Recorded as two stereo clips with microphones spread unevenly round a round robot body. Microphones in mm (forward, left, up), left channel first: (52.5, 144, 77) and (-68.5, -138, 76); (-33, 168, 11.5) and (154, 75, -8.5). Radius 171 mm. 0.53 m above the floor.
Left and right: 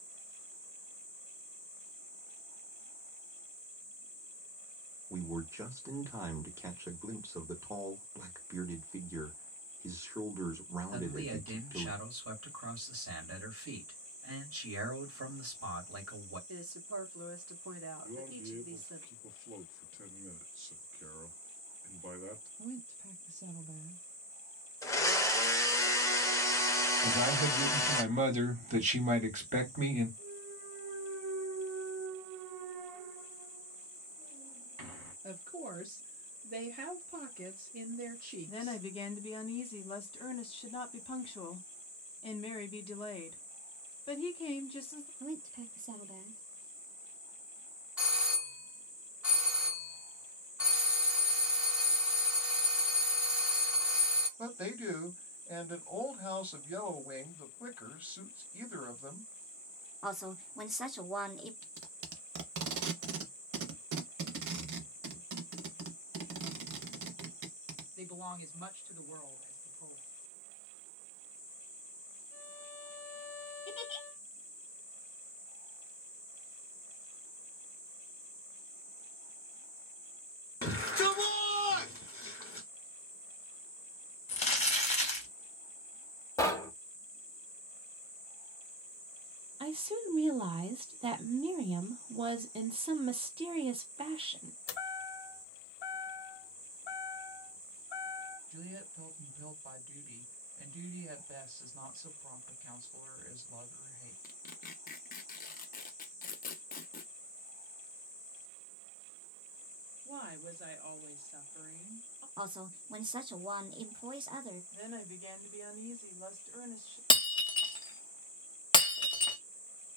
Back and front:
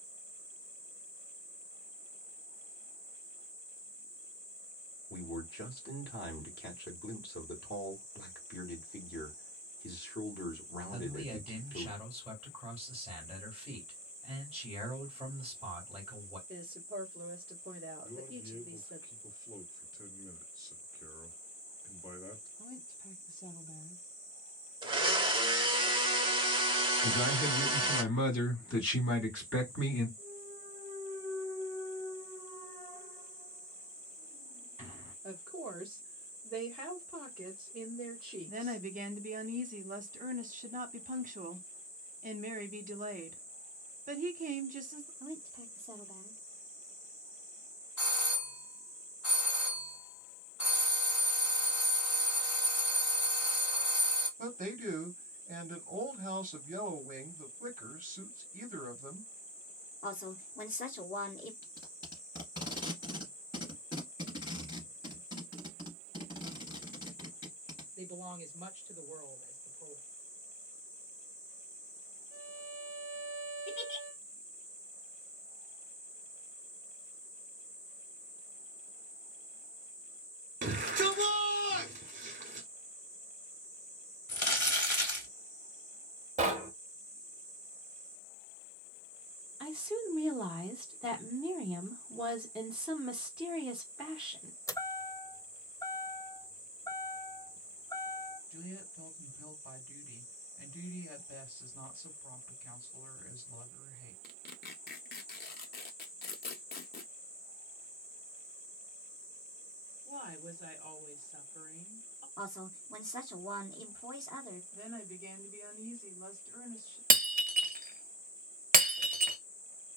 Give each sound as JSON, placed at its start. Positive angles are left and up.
{"t": 5.1, "sound": "a man speaking", "azimuth_deg": 170, "distance_m": 1.1}
{"t": 10.9, "sound": "a man speaking", "azimuth_deg": -110, "distance_m": 1.6}
{"t": 16.5, "sound": "a woman speaking", "azimuth_deg": -120, "distance_m": 1.2}
{"t": 18.0, "sound": "a man speaking", "azimuth_deg": -140, "distance_m": 1.0}
{"t": 22.6, "sound": "a woman speaking", "azimuth_deg": -145, "distance_m": 0.8}
{"t": 24.8, "sound": "a blender", "azimuth_deg": -5, "distance_m": 0.7}
{"t": 27.0, "sound": "a man speaking", "azimuth_deg": -175, "distance_m": 1.4}
{"t": 30.2, "sound": "a clunk", "azimuth_deg": -105, "distance_m": 1.6}
{"t": 35.2, "sound": "a woman speaking", "azimuth_deg": -110, "distance_m": 1.1}
{"t": 38.5, "sound": "a woman speaking", "azimuth_deg": 0, "distance_m": 0.9}
{"t": 45.2, "sound": "a woman speaking", "azimuth_deg": -80, "distance_m": 0.7}
{"t": 48.0, "sound": "a doorbell", "azimuth_deg": 165, "distance_m": 1.7}
{"t": 54.4, "sound": "a man speaking", "azimuth_deg": -30, "distance_m": 1.2}
{"t": 60.0, "sound": "a woman speaking", "azimuth_deg": 160, "distance_m": 0.9}
{"t": 61.6, "sound": "tape being pulled", "azimuth_deg": -145, "distance_m": 0.6}
{"t": 68.0, "sound": "a woman speaking", "azimuth_deg": -95, "distance_m": 1.7}
{"t": 72.3, "sound": "a violin", "azimuth_deg": -15, "distance_m": 0.6}
{"t": 73.7, "sound": "a giggle", "azimuth_deg": 135, "distance_m": 1.0}
{"t": 80.6, "sound": "a shout", "azimuth_deg": -5, "distance_m": 1.1}
{"t": 84.3, "sound": "crumpling", "azimuth_deg": 125, "distance_m": 1.4}
{"t": 86.4, "sound": "knocking", "azimuth_deg": -10, "distance_m": 0.7}
{"t": 89.6, "sound": "a woman speaking", "azimuth_deg": -85, "distance_m": 0.8}
{"t": 94.7, "sound": "a chime", "azimuth_deg": 80, "distance_m": 0.5}
{"t": 98.5, "sound": "a woman speaking", "azimuth_deg": -170, "distance_m": 1.4}
{"t": 104.2, "sound": "tearing paper", "azimuth_deg": 120, "distance_m": 0.6}
{"t": 110.0, "sound": "a woman speaking", "azimuth_deg": -65, "distance_m": 1.1}
{"t": 112.4, "sound": "a woman speaking", "azimuth_deg": -155, "distance_m": 0.6}
{"t": 114.7, "sound": "a woman speaking", "azimuth_deg": -170, "distance_m": 1.6}
{"t": 117.1, "sound": "breaking glass", "azimuth_deg": -5, "distance_m": 0.7}